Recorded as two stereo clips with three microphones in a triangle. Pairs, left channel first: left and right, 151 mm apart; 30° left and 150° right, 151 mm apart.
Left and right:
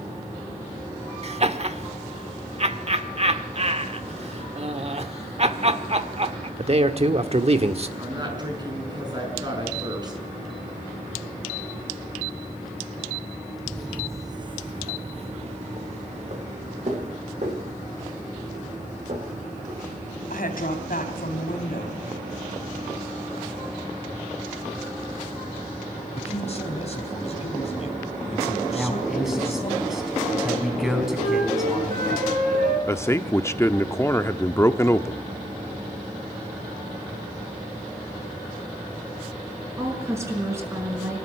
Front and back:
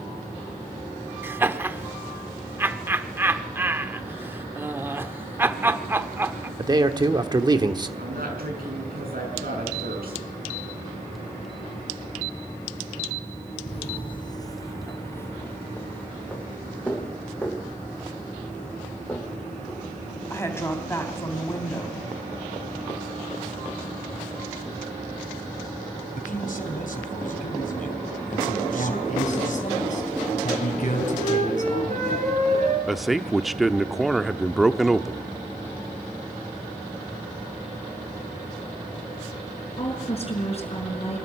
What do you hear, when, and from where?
1.2 s laughter: 80° right, 1.3 m
6.6 s a man speaking: 100° right, 1.2 m
8.0 s a woman speaking: 150° right, 6 m
13.7 s footsteps: 20° left, 0.6 m; by 20.2 s 55° right, 8.5 m
20.3 s a woman speaking: 100° left, 4 m
26.1 s a man speaking: 50° left, 3.5 m
28.8 s a man speaking: 5° right, 4 m
31.2 s a flute: 115° right, 8.5 m
32.9 s a man speaking: 120° left, 0.7 m
39.8 s a woman speaking: 20° right, 5.5 m